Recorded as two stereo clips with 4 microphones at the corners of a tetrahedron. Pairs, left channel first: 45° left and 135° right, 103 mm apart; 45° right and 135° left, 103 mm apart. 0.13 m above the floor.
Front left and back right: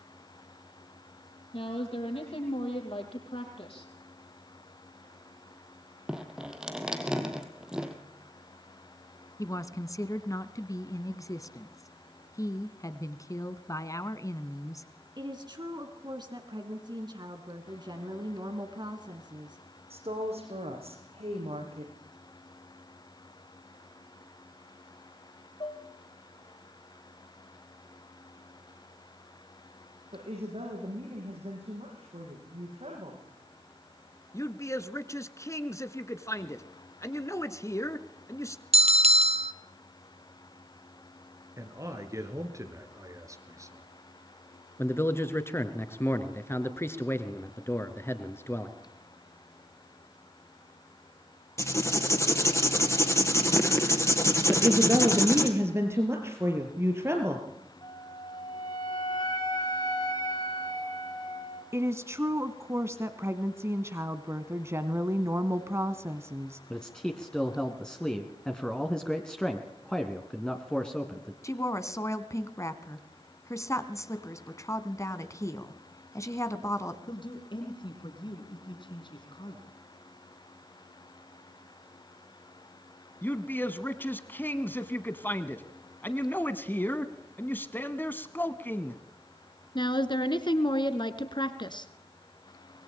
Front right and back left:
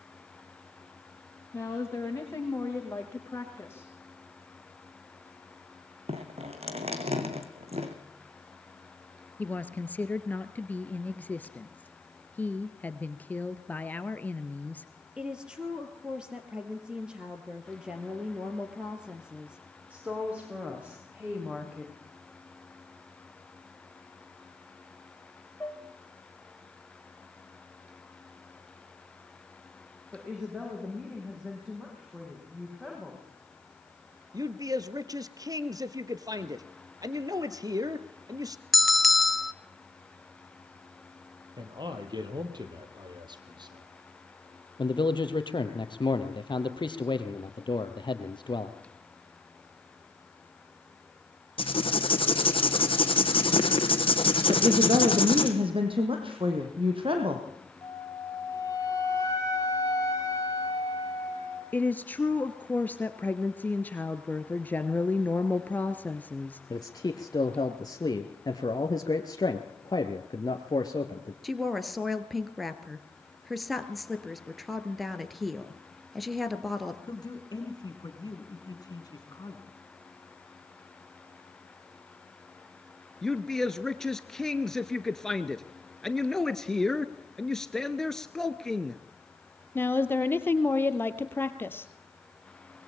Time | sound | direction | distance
1.5 | a woman speaking | 20° left | 6.5 m
6.1 | dripping | 140° left | 3 m
9.4 | a woman speaking | 20° left | 1.4 m
15.2 | a woman speaking | 145° right | 2 m
19.9 | a woman speaking | 150° right | 8.5 m
25.6 | dishes clattering | 20° left | 5 m
30.1 | a woman speaking | 140° right | 8 m
34.3 | a man speaking | 95° left | 1.6 m
38.7 | a bell | 135° right | 0.8 m
41.6 | a man speaking | 170° left | 3 m
44.8 | a man speaking | 15° right | 2.5 m
51.6 | writing | 15° right | 2.5 m
54.5 | a woman speaking | 160° left | 3 m
57.8 | a flute | 10° left | 4 m
61.7 | a woman speaking | 100° right | 1.2 m
66.7 | a man speaking | 35° right | 1.8 m
71.4 | a woman speaking | 45° left | 1.8 m
77.1 | a man speaking | 5° left | 6.5 m
83.2 | a man speaking | 30° left | 1.1 m
89.8 | a woman speaking | 20° left | 1.9 m